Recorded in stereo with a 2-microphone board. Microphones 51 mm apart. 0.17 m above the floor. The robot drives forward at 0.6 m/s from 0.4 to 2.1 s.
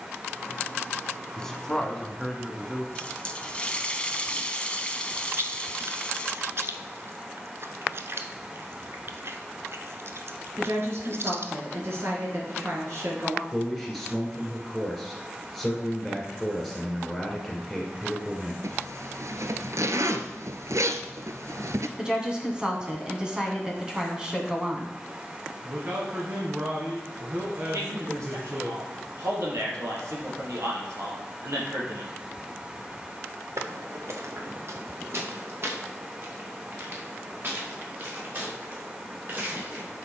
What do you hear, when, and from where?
1.4 s a man speaking: 10° left (ahead or behind), 1.1 m
3.0 s a running tap: 20° left (ahead or behind), 0.7 m
5.3 s chewing: 55° right (ahead or behind), 0.6 m
10.6 s a woman speaking: 55° right (ahead or behind), 3 m
13.5 s a man speaking: 10° right (ahead or behind), 2 m
18.6 s a zipper: 75° right (ahead or behind), 0.6 m
22.0 s a woman speaking: 15° right (ahead or behind), 1.6 m
25.6 s a man speaking: 35° right (ahead or behind), 1.6 m
27.7 s a man speaking: 65° right (ahead or behind), 3.5 m
33.6 s footsteps: 60° right (ahead or behind), 1.1 m; by 40.0 s 45° right (ahead or behind), 5 m